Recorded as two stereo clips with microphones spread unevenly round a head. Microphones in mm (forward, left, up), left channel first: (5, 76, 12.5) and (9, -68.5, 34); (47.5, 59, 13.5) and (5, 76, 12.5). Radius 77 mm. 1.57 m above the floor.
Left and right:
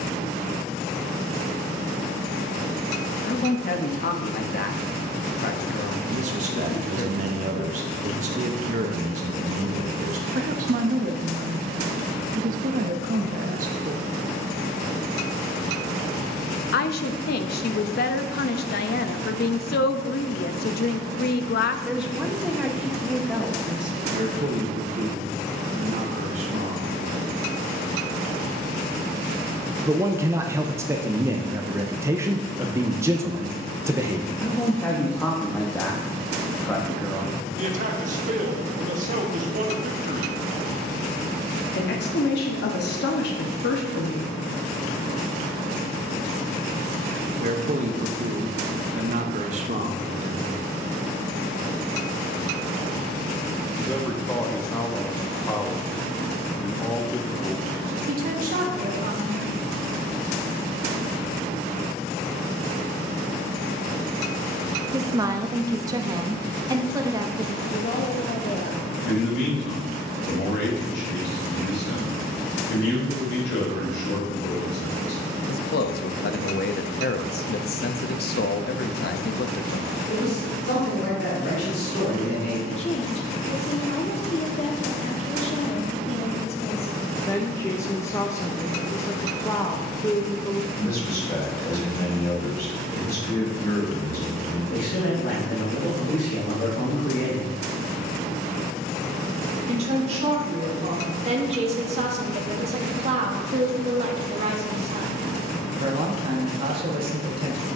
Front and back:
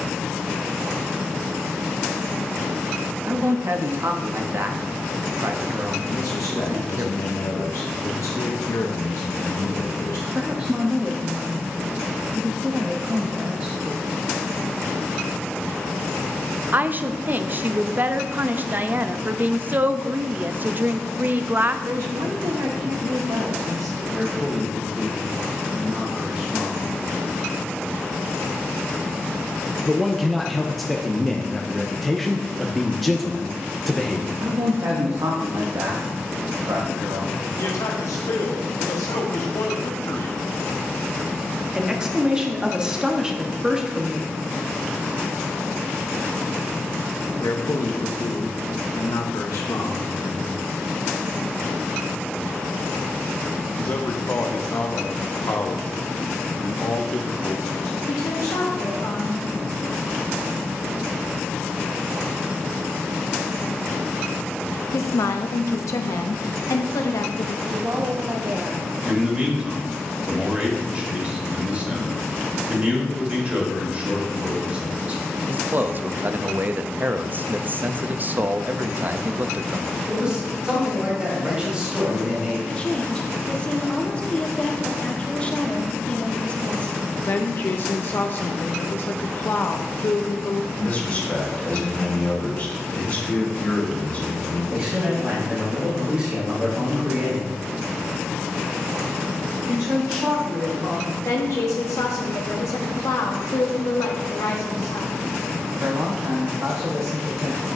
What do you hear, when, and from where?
3.2 s a man speaking: 130° left, 0.8 m
6.0 s a man speaking: 55° right, 0.6 m
10.3 s a woman speaking: 130° right, 0.5 m
16.7 s a woman speaking: 110° left, 0.5 m
21.9 s a woman speaking: 170° right, 0.9 m
24.1 s a man speaking: 120° right, 0.8 m
29.9 s a man speaking: 100° right, 0.5 m
34.4 s a man speaking: 170° left, 0.8 m
37.5 s a man speaking: 50° right, 1.0 m
41.8 s a woman speaking: 85° left, 1.1 m
47.4 s a man speaking: 55° right, 0.8 m
53.8 s a man speaking: 15° left, 0.7 m
58.1 s a woman speaking: 55° right, 1.0 m
64.9 s a woman speaking: 20° right, 0.7 m
67.6 s a woman speaking: 135° left, 0.6 m
69.0 s a man speaking: 100° left, 3 m
75.5 s a man speaking: 110° left, 0.6 m
80.1 s a man speaking: 95° left, 3 m
82.7 s a woman speaking: 45° left, 1.3 m
87.3 s a woman speaking: 15° left, 0.6 m
90.7 s a man speaking: 45° left, 3 m
94.7 s a man speaking: 100° left, 3 m
99.7 s a woman speaking: 140° right, 1.8 m
101.2 s a woman speaking: 40° right, 1.1 m
105.8 s a man speaking: 145° right, 0.8 m